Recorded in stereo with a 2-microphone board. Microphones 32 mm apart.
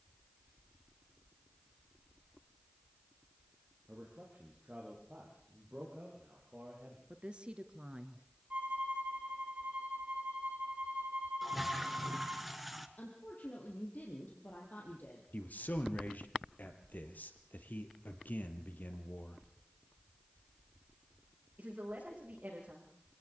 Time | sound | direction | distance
3.9 | a man speaking | 30° right (ahead or behind) | 5 m
7.1 | a woman speaking | 30° right (ahead or behind) | 2.0 m
8.5 | a violin | 45° right (ahead or behind) | 8.5 m
11.4 | a toilet flushing | centre (ahead or behind) | 1.7 m
13.0 | a woman speaking | 60° left (ahead or behind) | 4 m
15.3 | a man speaking | 65° left (ahead or behind) | 2.5 m
21.6 | a woman speaking | 45° right (ahead or behind) | 9.5 m